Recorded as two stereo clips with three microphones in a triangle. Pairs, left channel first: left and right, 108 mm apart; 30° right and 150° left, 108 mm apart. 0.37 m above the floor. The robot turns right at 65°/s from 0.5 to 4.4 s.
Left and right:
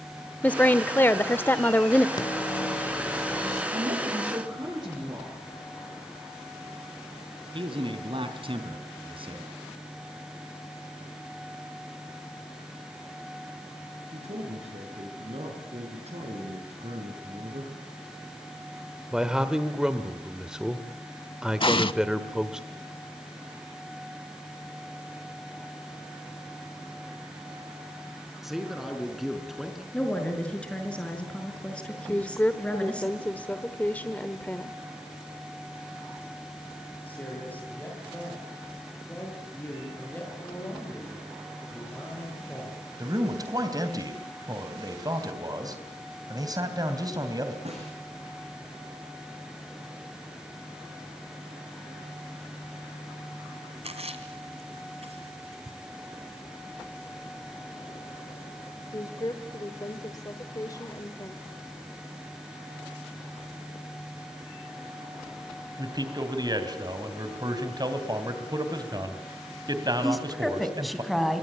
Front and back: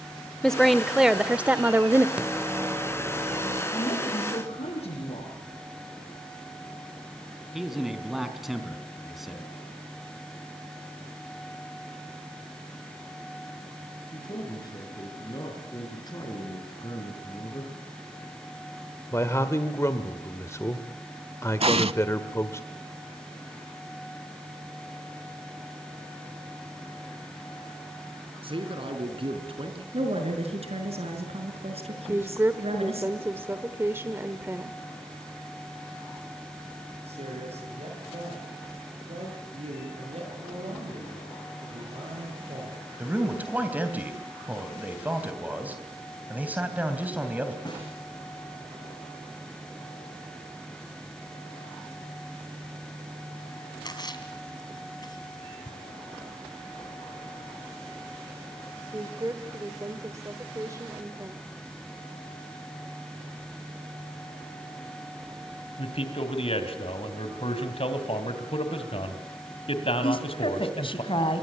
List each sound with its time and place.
0.4 s a woman speaking: 45° left, 0.8 m; by 2.1 s 145° left, 0.8 m
2.2 s a microwave: 80° left, 1.1 m; by 3.6 s 170° left, 1.1 m
3.7 s a woman speaking: 80° right, 7.5 m; by 5.4 s 35° right, 7.5 m
7.5 s a man speaking: 120° right, 3 m
14.1 s a man speaking: 80° right, 6 m
19.1 s a man speaking: 15° right, 1.4 m
21.6 s an explosion: 125° left, 0.6 m
28.4 s a man speaking: straight behind, 3.5 m
29.9 s a woman speaking: 170° left, 5 m
32.1 s a woman speaking: 140° left, 1.2 m
37.1 s a man speaking: 165° left, 9.5 m
43.0 s a man speaking: 135° right, 3 m
47.6 s a snare drum: 80° right, 8.5 m
53.8 s a splash: 75° right, 2.5 m
58.9 s a woman speaking: 115° left, 1.4 m
65.8 s a man speaking: 45° right, 3 m
70.0 s a woman speaking: straight ahead, 3 m